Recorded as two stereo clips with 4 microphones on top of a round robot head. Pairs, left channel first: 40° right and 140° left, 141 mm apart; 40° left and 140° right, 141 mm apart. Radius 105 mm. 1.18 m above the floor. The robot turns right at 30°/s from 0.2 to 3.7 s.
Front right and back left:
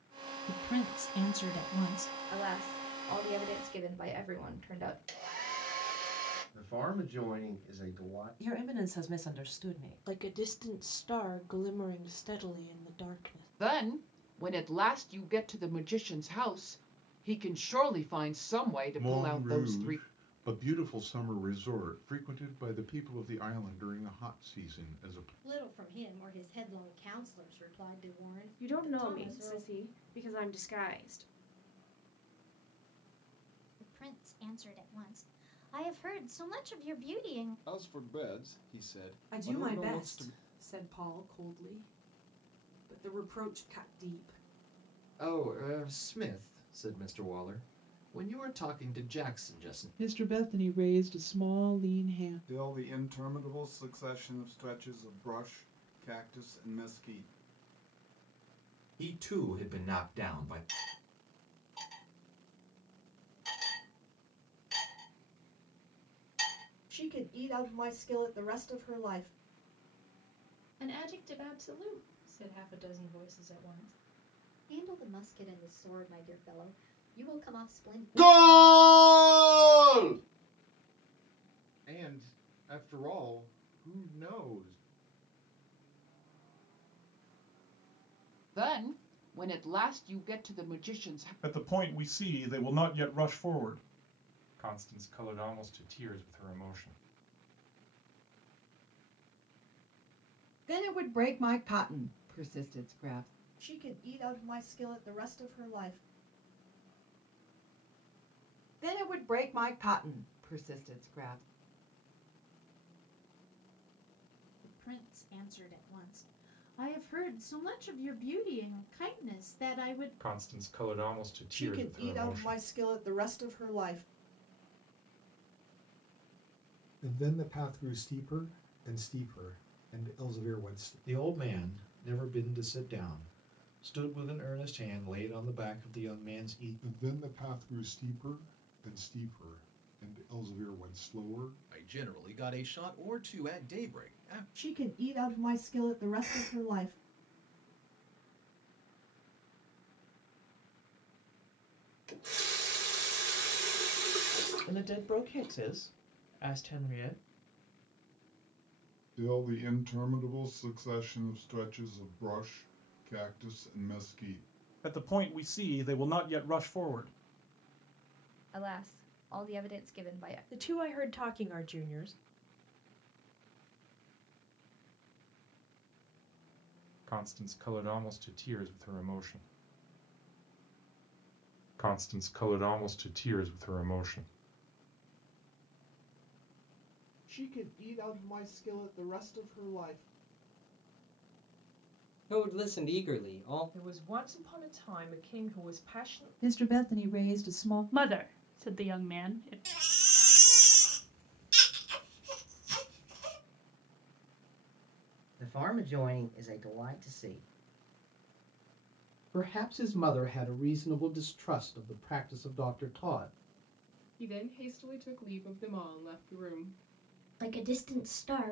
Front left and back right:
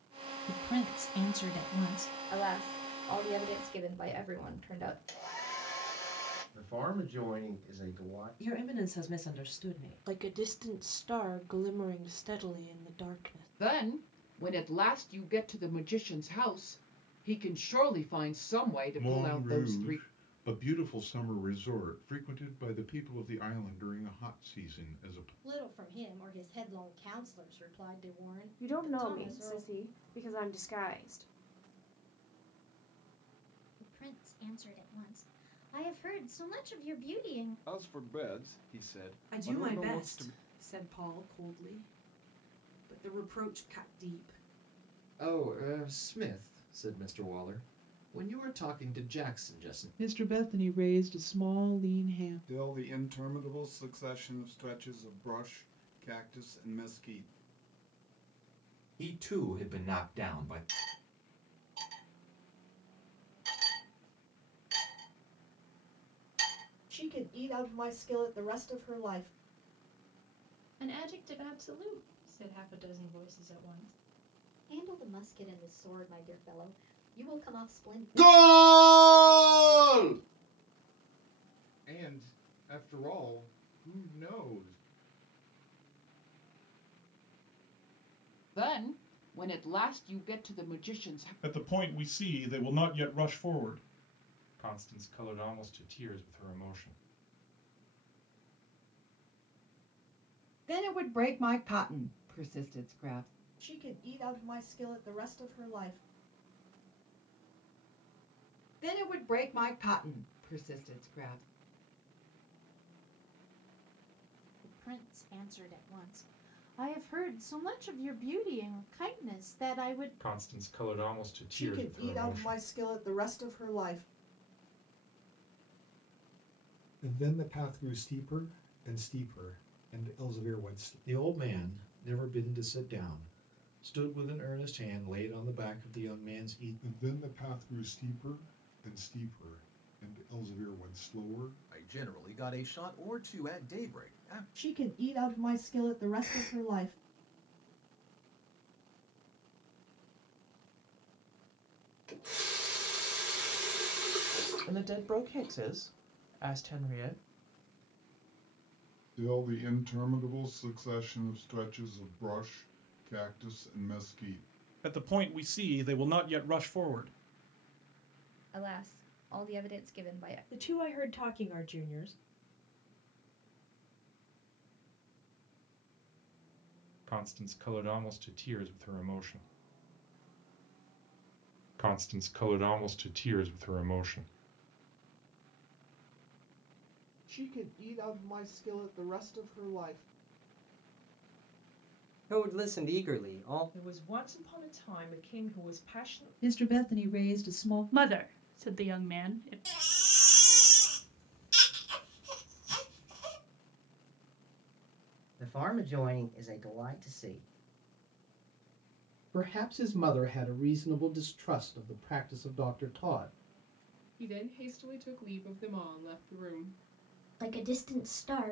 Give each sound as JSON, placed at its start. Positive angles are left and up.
{"t": 0.5, "sound": "a woman speaking", "azimuth_deg": -20, "distance_m": 1.2}
{"t": 2.3, "sound": "a woman speaking", "azimuth_deg": 130, "distance_m": 1.5}
{"t": 5.1, "sound": "a hair dryer", "azimuth_deg": 110, "distance_m": 0.8}
{"t": 6.5, "sound": "a man speaking", "azimuth_deg": 175, "distance_m": 1.6}
{"t": 8.4, "sound": "a woman speaking", "azimuth_deg": 70, "distance_m": 1.1}
{"t": 10.1, "sound": "a woman speaking", "azimuth_deg": -90, "distance_m": 0.7}
{"t": 13.6, "sound": "a woman speaking", "azimuth_deg": 50, "distance_m": 0.7}
{"t": 19.0, "sound": "a man speaking", "azimuth_deg": 75, "distance_m": 0.7}
{"t": 25.4, "sound": "a woman speaking", "azimuth_deg": 160, "distance_m": 1.2}
{"t": 28.6, "sound": "a woman speaking", "azimuth_deg": -30, "distance_m": 0.6}
{"t": 33.8, "sound": "a woman speaking", "azimuth_deg": 50, "distance_m": 0.8}
{"t": 37.7, "sound": "a man speaking", "azimuth_deg": -30, "distance_m": 0.7}
{"t": 39.3, "sound": "a woman speaking", "azimuth_deg": -155, "distance_m": 1.3}
{"t": 45.2, "sound": "a man speaking", "azimuth_deg": -130, "distance_m": 0.9}
{"t": 50.0, "sound": "a woman speaking", "azimuth_deg": -175, "distance_m": 0.7}
{"t": 52.5, "sound": "a man speaking", "azimuth_deg": -145, "distance_m": 1.6}
{"t": 59.0, "sound": "a man speaking", "azimuth_deg": 165, "distance_m": 1.2}
{"t": 60.7, "sound": "cutlery clinking", "azimuth_deg": -130, "distance_m": 0.6}
{"t": 66.9, "sound": "a woman speaking", "azimuth_deg": 165, "distance_m": 1.6}
{"t": 70.8, "sound": "a woman speaking", "azimuth_deg": 180, "distance_m": 1.4}
{"t": 74.7, "sound": "a woman speaking", "azimuth_deg": 165, "distance_m": 1.5}
{"t": 78.2, "sound": "a shout", "azimuth_deg": -140, "distance_m": 1.2}
{"t": 81.9, "sound": "a man speaking", "azimuth_deg": 75, "distance_m": 0.7}
{"t": 88.6, "sound": "a woman speaking", "azimuth_deg": 85, "distance_m": 0.7}
{"t": 91.4, "sound": "a man speaking", "azimuth_deg": 25, "distance_m": 0.9}
{"t": 94.6, "sound": "a man speaking", "azimuth_deg": 70, "distance_m": 1.1}
{"t": 100.7, "sound": "a woman speaking", "azimuth_deg": 145, "distance_m": 1.3}
{"t": 103.6, "sound": "a woman speaking", "azimuth_deg": 165, "distance_m": 1.7}
{"t": 108.8, "sound": "a woman speaking", "azimuth_deg": 65, "distance_m": 0.7}
{"t": 114.6, "sound": "a woman speaking", "azimuth_deg": -65, "distance_m": 0.6}
{"t": 120.2, "sound": "a man speaking", "azimuth_deg": 85, "distance_m": 1.1}
{"t": 121.5, "sound": "a woman speaking", "azimuth_deg": 110, "distance_m": 0.9}
{"t": 127.0, "sound": "a man speaking", "azimuth_deg": 15, "distance_m": 0.7}
{"t": 131.1, "sound": "a man speaking", "azimuth_deg": -135, "distance_m": 1.4}
{"t": 136.8, "sound": "a man speaking", "azimuth_deg": 80, "distance_m": 0.7}
{"t": 141.7, "sound": "a man speaking", "azimuth_deg": 110, "distance_m": 0.6}
{"t": 144.6, "sound": "a woman speaking", "azimuth_deg": 135, "distance_m": 1.2}
{"t": 146.2, "sound": "a cough", "azimuth_deg": 95, "distance_m": 1.0}
{"t": 152.1, "sound": "a running tap", "azimuth_deg": 140, "distance_m": 0.5}
{"t": 154.7, "sound": "a woman speaking", "azimuth_deg": -70, "distance_m": 0.8}
{"t": 159.2, "sound": "a man speaking", "azimuth_deg": 165, "distance_m": 1.0}
{"t": 164.8, "sound": "a man speaking", "azimuth_deg": -110, "distance_m": 0.5}
{"t": 168.5, "sound": "a woman speaking", "azimuth_deg": -140, "distance_m": 0.7}
{"t": 170.5, "sound": "a woman speaking", "azimuth_deg": 50, "distance_m": 0.7}
{"t": 177.1, "sound": "a man speaking", "azimuth_deg": -160, "distance_m": 0.7}
{"t": 181.8, "sound": "a man speaking", "azimuth_deg": -105, "distance_m": 0.6}
{"t": 187.3, "sound": "a woman speaking", "azimuth_deg": -85, "distance_m": 0.7}
{"t": 192.3, "sound": "a man speaking", "azimuth_deg": -70, "distance_m": 0.7}
{"t": 193.7, "sound": "a man speaking", "azimuth_deg": 80, "distance_m": 1.3}
{"t": 196.4, "sound": "a woman speaking", "azimuth_deg": 30, "distance_m": 0.8}
{"t": 197.9, "sound": "a woman speaking", "azimuth_deg": -140, "distance_m": 0.5}
{"t": 199.7, "sound": "a baby crying", "azimuth_deg": 155, "distance_m": 1.5}
{"t": 205.4, "sound": "a man speaking", "azimuth_deg": 135, "distance_m": 1.0}
{"t": 209.3, "sound": "a man speaking", "azimuth_deg": -120, "distance_m": 0.8}
{"t": 214.2, "sound": "a woman speaking", "azimuth_deg": -120, "distance_m": 1.0}
{"t": 217.4, "sound": "a woman speaking", "azimuth_deg": 155, "distance_m": 1.4}